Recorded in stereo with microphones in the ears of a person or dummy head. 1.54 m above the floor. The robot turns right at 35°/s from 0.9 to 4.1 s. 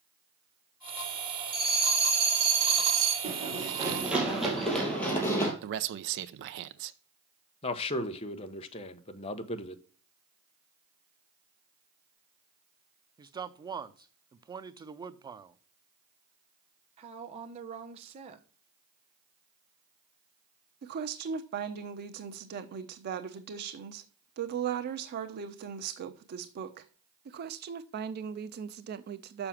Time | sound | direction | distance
1.5 | a bell | 145° right | 2.5 m
3.2 | running footsteps | 45° right (ahead or behind) | 2.5 m
5.6 | a man speaking | 55° right (ahead or behind) | 0.5 m
7.6 | a man speaking | 25° left (ahead or behind) | 0.9 m
13.2 | a man speaking | 15° right (ahead or behind) | 0.6 m
17.0 | a woman speaking | 45° right (ahead or behind) | 1.2 m
20.8 | a woman speaking | 45° right (ahead or behind) | 1.0 m
27.2 | a woman speaking | 45° right (ahead or behind) | 0.6 m